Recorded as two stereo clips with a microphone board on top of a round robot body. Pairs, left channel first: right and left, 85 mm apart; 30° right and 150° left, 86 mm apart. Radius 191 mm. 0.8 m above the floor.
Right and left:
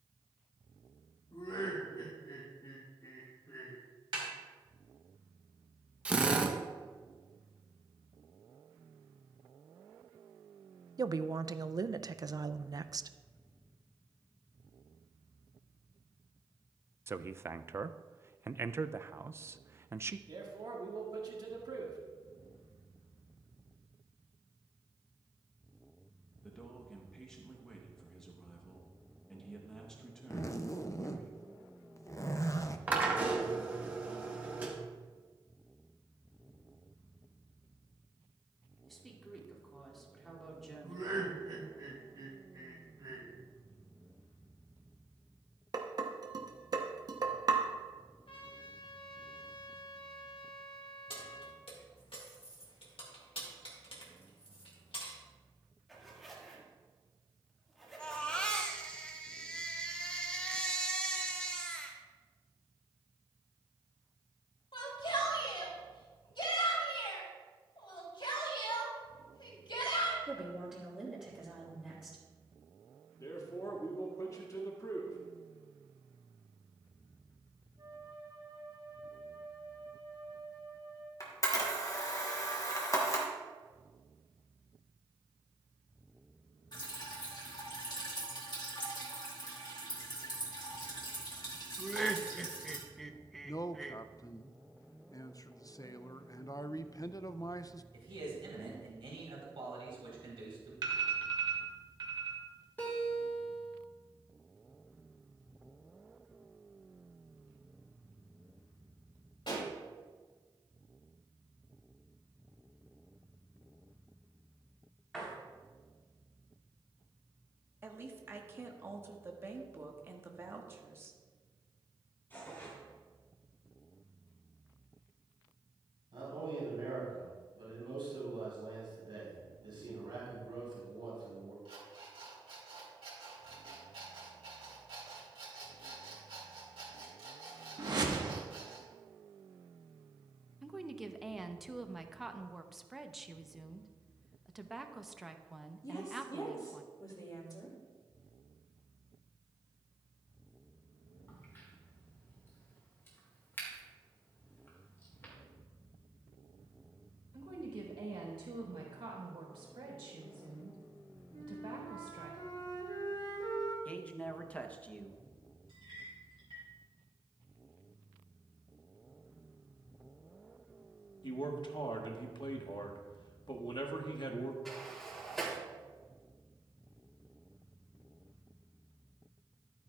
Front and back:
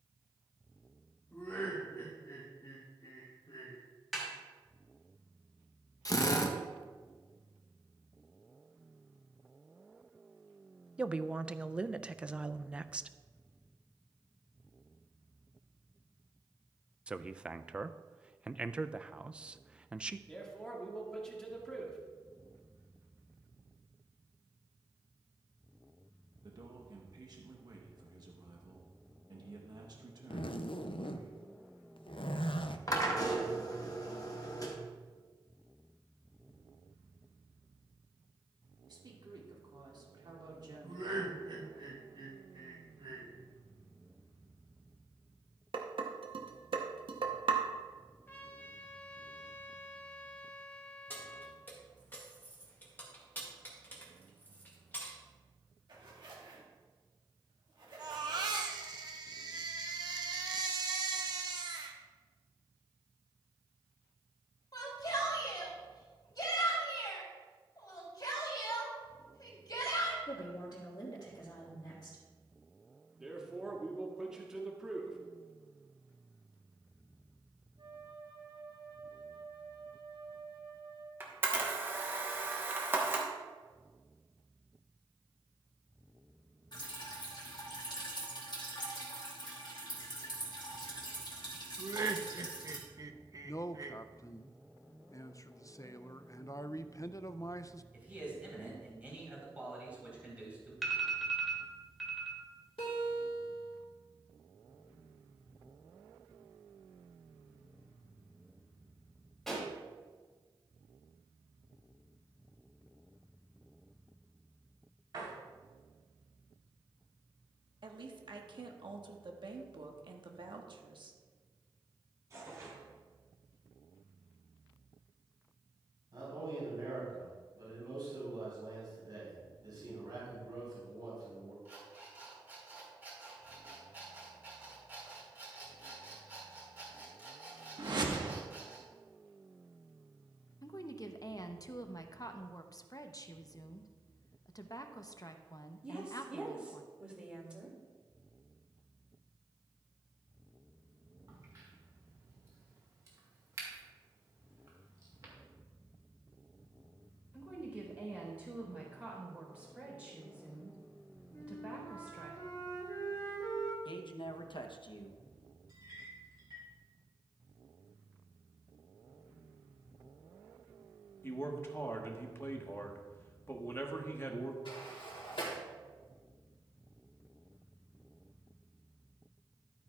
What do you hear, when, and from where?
1.3 s laughter: 100° right, 1.9 m; by 3.8 s 40° right, 2 m
4.1 s a snare drum: 60° left, 1.7 m
6.0 s a drill: 15° left, 1.0 m
11.0 s a woman speaking: 80° left, 0.5 m
17.1 s a man speaking: 85° left, 0.5 m
20.3 s a man speaking: 55° left, 1.9 m
26.4 s a man speaking: 175° right, 1.2 m
30.3 s a zipper: 40° right, 0.6 m
32.9 s a drill: 15° left, 1.2 m
38.9 s a woman speaking: straight behind, 2.0 m
40.8 s laughter: 130° left, 4 m
45.7 s dishes clattering: 130° left, 0.9 m
48.3 s a trumpet: 95° right, 1.5 m
51.1 s keys jangling: 95° right, 2 m
55.9 s a zipper: straight behind, 2 m
58.0 s a baby crying: 170° right, 0.7 m
64.7 s a shout: 75° right, 4.5 m
70.3 s a woman speaking: 10° left, 1.7 m
73.2 s a man speaking: 130° right, 1.3 m
77.8 s a flute: 130° left, 2.5 m
81.2 s a camera shutter: 145° right, 1.2 m
86.7 s dripping: 60° right, 2 m
91.8 s laughter: 175° right, 0.9 m
93.4 s a man speaking: 65° right, 0.6 m
97.9 s a man speaking: 75° left, 4 m
100.8 s an alarm: 60° left, 2 m
102.8 s a guitar: 20° right, 1.9 m
109.5 s a pop: 115° right, 4 m
115.1 s a door slam: 175° right, 3.5 m
117.8 s a woman speaking: 150° left, 1.4 m
122.3 s tearing paper: 160° right, 3 m
126.1 s a man speaking: 115° left, 4 m
131.7 s an alarm clock: 85° left, 3.5 m
137.8 s a whoosh: 120° left, 1.4 m
140.6 s a woman speaking: straight ahead, 0.9 m
145.8 s a woman speaking: 130° right, 2 m
151.3 s a crack: 155° right, 1.9 m
157.3 s a woman speaking: 75° left, 4 m
161.3 s a flute: 65° right, 3.5 m
163.8 s a man speaking: 15° right, 1.0 m
165.7 s a clink: 115° left, 3.5 m
171.2 s a man speaking: 85° right, 1.3 m
174.7 s a sliding door: 5° right, 1.6 m